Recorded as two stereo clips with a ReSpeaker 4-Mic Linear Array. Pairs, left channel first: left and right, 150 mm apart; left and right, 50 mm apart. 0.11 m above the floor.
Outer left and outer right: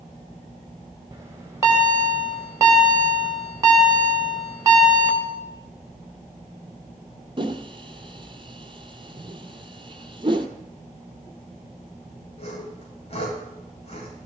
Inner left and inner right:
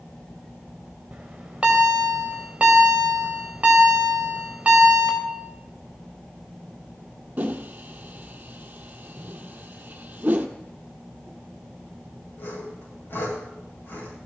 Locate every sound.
1.1 s a bell: 25° right (ahead or behind), 3.5 m
7.4 s a whoosh: 35° right (ahead or behind), 1.4 m
12.4 s sawing: 45° left (ahead or behind), 10 m